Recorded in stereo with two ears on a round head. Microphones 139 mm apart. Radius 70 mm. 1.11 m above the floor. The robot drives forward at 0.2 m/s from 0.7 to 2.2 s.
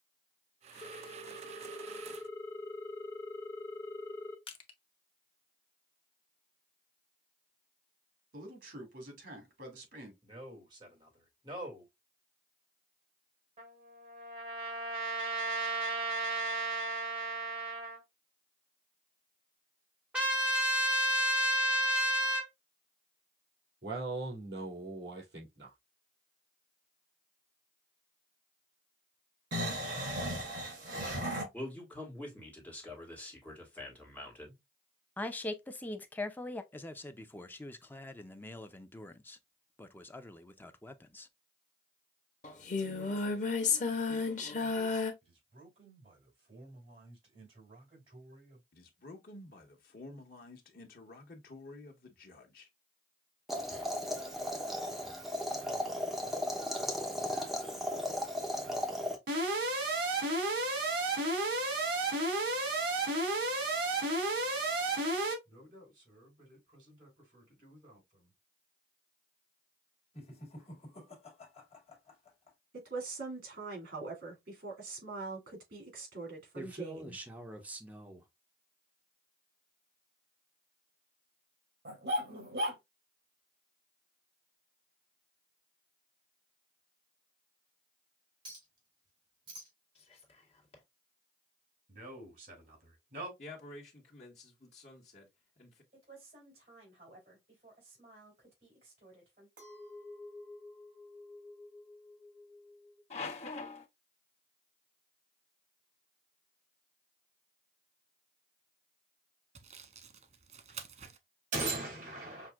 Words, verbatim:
The little troop was attacked by the Span. No, said another. No. Well, no, I think not. Will you come with me to discover the secret of Phantom Mountain? I shake the seeds carefully. As I've said before, she was clad in the mail of endurance, but was utterly without weapons. You are my sunshine. It is broken by the formalized interrogatory of it is broken by the formalized interrogatory of the judge. No doubt, sir, but at present I prefer to do without them. It was some time, however, before a smile could be extorted from Jane. There fell a shower of snow. No, said another. No. The apparition commences with sunset, and it was some time, however, before a smile could be extorted from.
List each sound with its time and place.
0.8 s a ringtone: 25° left (ahead or behind), 1.2 m; by 4.4 s 20° left (ahead or behind), 1.4 m
4.5 s crushing: 35° left (ahead or behind), 0.7 m
8.3 s a man speaking: 60° right (ahead or behind), 2.5 m
10.2 s a man speaking: 30° right (ahead or behind), 2 m
13.6 s a trumpet: 40° right (ahead or behind), 1.8 m
20.1 s a trumpet: 10° right (ahead or behind), 1.7 m
23.8 s a man speaking: 75° right (ahead or behind), 3 m
29.5 s snoring: 65° right (ahead or behind), 3.5 m
31.5 s a man speaking: 10° left (ahead or behind), 1.7 m
35.2 s a woman speaking: 10° left (ahead or behind), 0.5 m
36.7 s a man speaking: 15° left (ahead or behind), 0.5 m
42.4 s singing: 50° left (ahead or behind), 0.9 m
45.2 s a man speaking: 40° right (ahead or behind), 3.5 m
48.7 s a man speaking: 65° left (ahead or behind), 1.1 m
53.5 s boiling: centre (ahead or behind), 0.9 m
59.3 s an alarm: 65° right (ahead or behind), 2 m
65.5 s a man speaking: 55° right (ahead or behind), 4 m
70.1 s laughter: 40° left (ahead or behind), 2 m
72.7 s a woman speaking: 65° right (ahead or behind), 2.5 m
76.5 s a man speaking: 10° right (ahead or behind), 0.8 m
81.8 s a dog barking: 75° right (ahead or behind), 2.5 m
88.5 s a clink: 30° right (ahead or behind), 3 m
90.0 s whispering: 40° left (ahead or behind), 1.9 m
91.9 s a man speaking: 55° right (ahead or behind), 2.5 m
93.4 s a man speaking: 45° left (ahead or behind), 1.5 m
95.9 s a woman speaking: 40° right (ahead or behind), 3.5 m
99.6 s a clink: 55° right (ahead or behind), 3 m
103.1 s a squeak: 40° left (ahead or behind), 0.7 m
109.5 s sawing: 45° right (ahead or behind), 0.7 m
111.5 s a gunshot: 55° right (ahead or behind), 2.5 m